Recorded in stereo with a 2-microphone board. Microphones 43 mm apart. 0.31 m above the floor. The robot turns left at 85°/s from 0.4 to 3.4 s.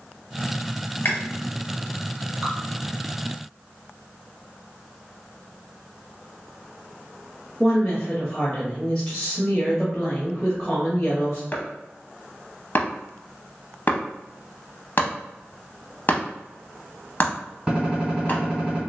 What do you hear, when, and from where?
1.1 s chewing: 45° left (ahead or behind), 1.3 m; by 1.2 s 40° left (ahead or behind), 1.3 m
2.4 s dripping: 10° right (ahead or behind), 1.0 m; by 2.5 s 5° left (ahead or behind), 1.0 m
7.6 s a woman speaking: 10° left (ahead or behind), 1.1 m
11.5 s chopping: 40° left (ahead or behind), 0.6 m
17.7 s a gunshot: 25° right (ahead or behind), 1.4 m